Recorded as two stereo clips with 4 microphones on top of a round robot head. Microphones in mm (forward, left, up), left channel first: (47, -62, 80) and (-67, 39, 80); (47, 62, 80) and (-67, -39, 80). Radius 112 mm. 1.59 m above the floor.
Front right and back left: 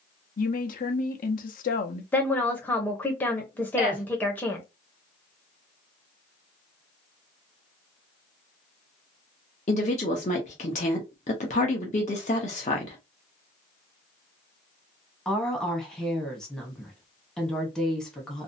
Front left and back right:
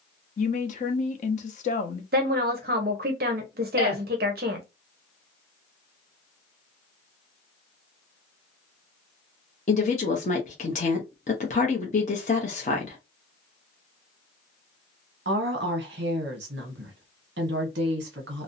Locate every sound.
0.4 s a woman speaking: straight ahead, 0.6 m
2.1 s a woman speaking: 115° right, 0.5 m
3.8 s a woman speaking: 60° left, 0.9 m
9.7 s a woman speaking: straight ahead, 0.6 m
15.2 s a woman speaking: 125° right, 0.7 m